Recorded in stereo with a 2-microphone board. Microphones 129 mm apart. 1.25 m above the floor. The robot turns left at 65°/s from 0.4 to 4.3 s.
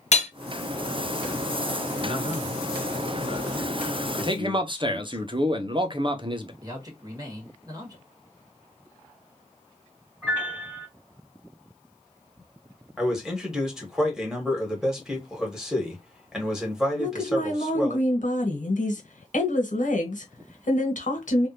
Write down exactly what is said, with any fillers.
Take him upstairs, you two, and lock him up in his bed. The object remain an object. I was introduced to quite a number of the best people of the city, and was invited Look to several swell... Look at my long green body and these endless legs, and then talk to me.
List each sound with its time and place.
0.1 s hammering: 60° left (ahead or behind), 0.8 m
2.0 s a man speaking: 40° right (ahead or behind), 1.1 m; by 5.2 s 15° left (ahead or behind), 1.1 m
4.2 s a man speaking: 40° right (ahead or behind), 0.7 m
6.6 s a man speaking: 30° right (ahead or behind), 1.5 m
10.2 s a piano: 10° right (ahead or behind), 1.8 m
13.0 s a man speaking: 5° right (ahead or behind), 1.6 m
17.0 s a woman speaking: 75° left (ahead or behind), 1.5 m